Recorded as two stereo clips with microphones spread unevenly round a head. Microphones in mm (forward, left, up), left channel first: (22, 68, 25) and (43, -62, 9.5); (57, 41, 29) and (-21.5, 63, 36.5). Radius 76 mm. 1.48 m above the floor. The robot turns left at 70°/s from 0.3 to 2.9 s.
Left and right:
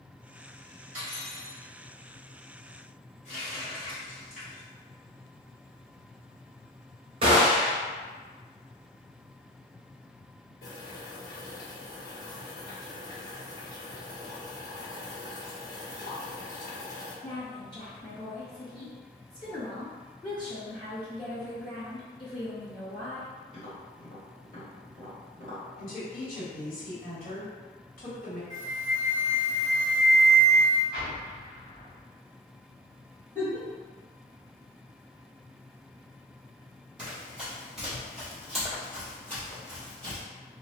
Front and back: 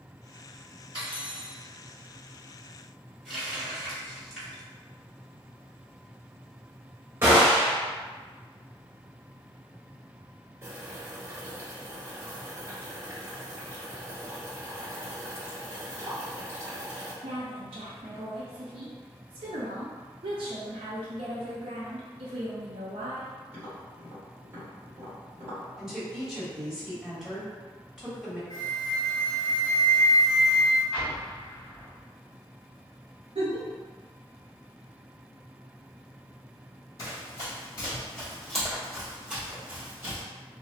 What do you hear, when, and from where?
0.9 s cutlery clinking: 135° right, 1.8 m; by 1.6 s 175° right, 1.8 m
3.2 s a running tap: 75° left, 1.8 m
7.2 s a gunshot: 125° right, 0.5 m
10.6 s boiling: 110° left, 1.5 m
17.2 s a woman speaking: 160° left, 0.5 m
23.5 s tapping: 115° left, 1.7 m
25.8 s a woman speaking: 80° left, 1.9 m
28.5 s a flute: 35° right, 1.1 m
30.9 s an explosion: 60° left, 1.7 m
33.4 s a giggle: 170° left, 0.7 m
37.0 s running footsteps: 5° left, 1.7 m; by 40.2 s 150° left, 1.7 m